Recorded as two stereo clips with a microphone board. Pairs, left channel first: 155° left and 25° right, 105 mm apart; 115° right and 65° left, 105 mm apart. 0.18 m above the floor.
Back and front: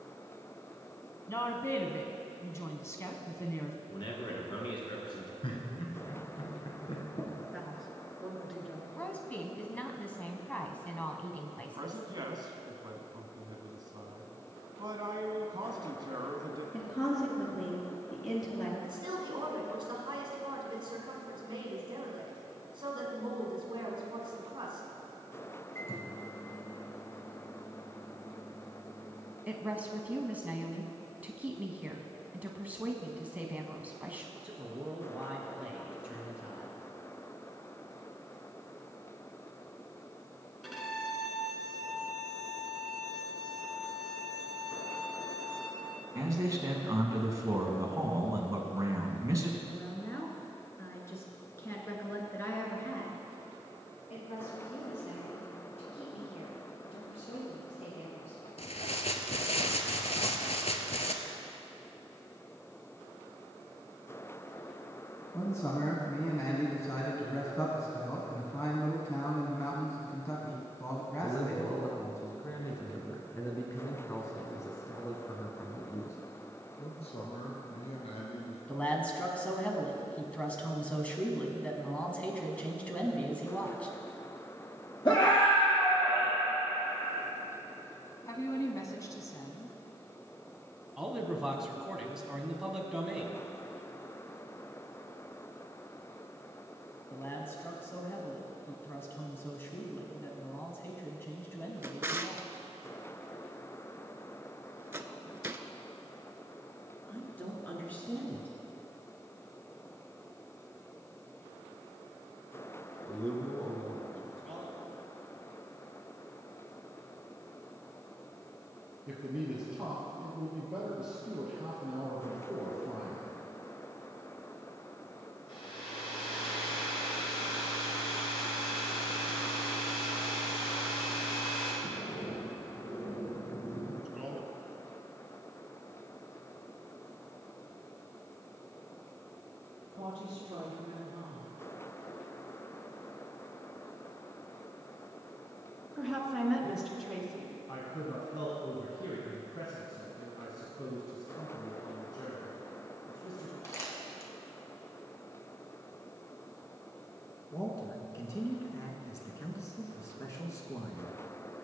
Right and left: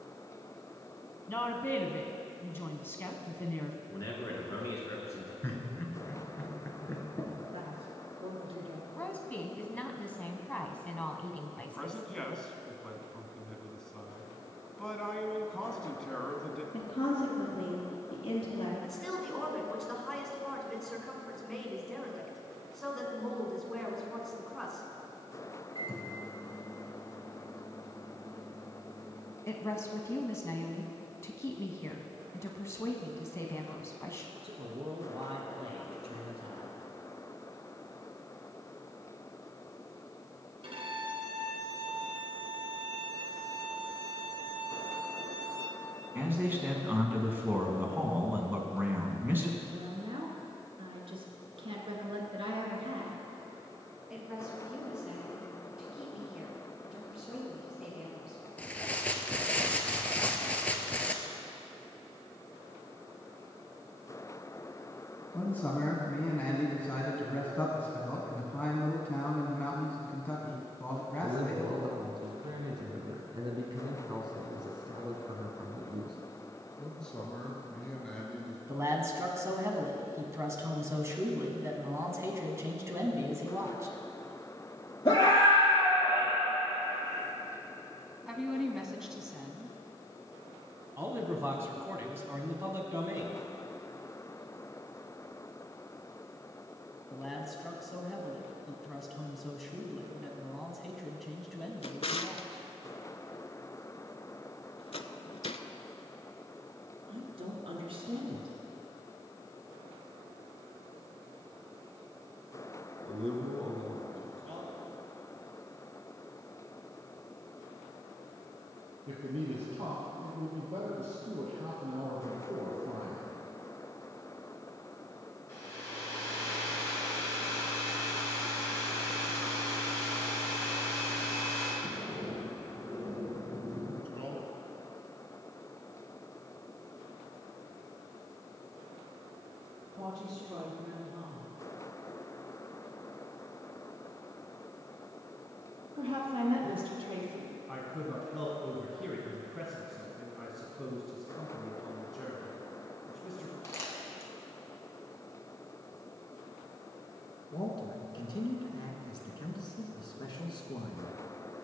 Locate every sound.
1.3 s a woman speaking: 165° right, 1.1 m
3.9 s a man speaking: 170° right, 2.5 m
5.4 s laughter: straight behind, 2 m
7.5 s a man speaking: 65° left, 2.5 m
9.0 s a woman speaking: 160° right, 1.0 m
11.6 s a man speaking: 35° right, 1.4 m
16.7 s a woman speaking: 150° right, 2.5 m
18.8 s a woman speaking: 25° right, 2 m
25.8 s a microwave: 95° left, 2.5 m
29.5 s a woman speaking: 85° right, 1.2 m
34.4 s a man speaking: 55° left, 3 m
40.6 s a violin: 65° left, 1.8 m
46.1 s a man speaking: 10° left, 1.8 m
49.6 s a woman speaking: 95° left, 2 m
54.1 s a woman speaking: 150° left, 4.5 m
58.6 s tearing paper: 170° left, 0.9 m
65.3 s a man speaking: 170° right, 1.4 m
71.2 s a man speaking: 100° left, 1.8 m
76.8 s a man speaking: 165° left, 2.5 m
78.7 s a man speaking: 95° left, 1.5 m
85.0 s a scream: 160° right, 5 m
88.3 s a woman speaking: 150° left, 1.2 m
91.0 s a man speaking: 55° left, 1.6 m
97.1 s a man speaking: 155° left, 1.2 m
101.8 s a drawer: 90° right, 0.6 m
107.1 s a woman speaking: 85° left, 2.5 m
113.0 s a man speaking: 85° left, 2.5 m
114.4 s a man speaking: 65° left, 5 m
119.1 s a man speaking: 60° left, 3.5 m
125.5 s a hair dryer: 175° right, 3.5 m
131.8 s a sliding door: 140° left, 3.5 m
134.1 s a man speaking: 55° left, 2.5 m
139.9 s a woman speaking: 20° left, 3.5 m
146.0 s a woman speaking: 65° left, 2.5 m
147.7 s a man speaking: 155° left, 1.8 m
153.6 s crumpling: 155° right, 1.8 m
157.5 s a man speaking: 150° right, 1.7 m